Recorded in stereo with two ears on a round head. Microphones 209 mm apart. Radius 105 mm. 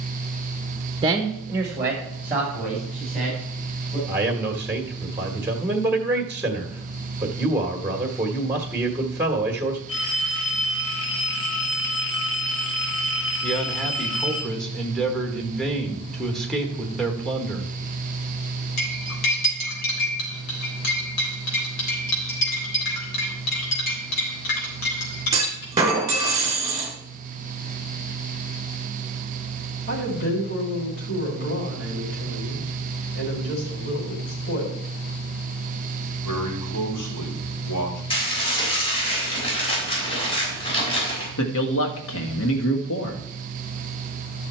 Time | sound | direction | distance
1.0 | a man speaking | 20° right (ahead or behind) | 1.0 m
4.1 | a man speaking | 10° right (ahead or behind) | 1.4 m
9.9 | a phone ringing | 55° left (ahead or behind) | 1.4 m
13.4 | a man speaking | centre (ahead or behind) | 2 m
18.8 | cutlery clinking | 80° left | 4 m
25.3 | a clunk | 15° right (ahead or behind) | 3 m
29.9 | a woman speaking | 50° left (ahead or behind) | 6 m
36.2 | a man speaking | 75° left (ahead or behind) | 5 m
38.1 | dishes clattering | 25° left (ahead or behind) | 4.5 m
41.4 | a man speaking | 60° left (ahead or behind) | 1.5 m